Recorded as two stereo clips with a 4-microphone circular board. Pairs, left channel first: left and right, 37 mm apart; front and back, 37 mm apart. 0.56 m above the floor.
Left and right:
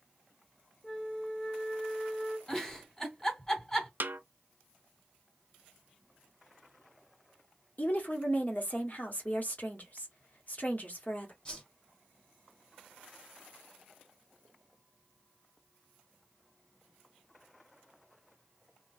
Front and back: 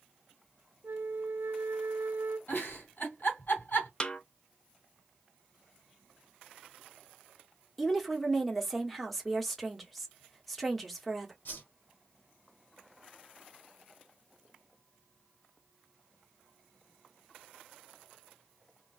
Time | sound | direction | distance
0.8 | a flute | 170° left | 1.4 m
2.5 | a giggle | 20° left | 2.5 m
4.0 | a snare drum | 60° right | 0.6 m
7.8 | a woman speaking | 90° left | 1.4 m
11.4 | a whoosh | 25° left | 1.9 m